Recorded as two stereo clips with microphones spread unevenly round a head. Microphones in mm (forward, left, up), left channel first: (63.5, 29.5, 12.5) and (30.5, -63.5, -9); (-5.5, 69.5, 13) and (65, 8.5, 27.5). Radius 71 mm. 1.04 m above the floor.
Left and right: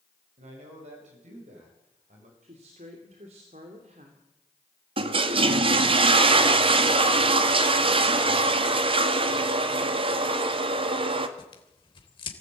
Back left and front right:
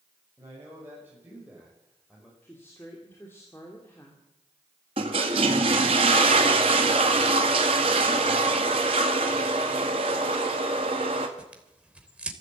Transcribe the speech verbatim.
And I know that to do that, I must. She straightened her scarlet hat.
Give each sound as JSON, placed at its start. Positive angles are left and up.
{"t": 0.4, "sound": "a man speaking", "azimuth_deg": -110, "distance_m": 7.0}
{"t": 2.4, "sound": "a woman speaking", "azimuth_deg": -145, "distance_m": 2.5}
{"t": 5.0, "sound": "a toilet flushing", "azimuth_deg": -90, "distance_m": 1.8}
{"t": 11.4, "sound": "tearing paper", "azimuth_deg": 35, "distance_m": 3.0}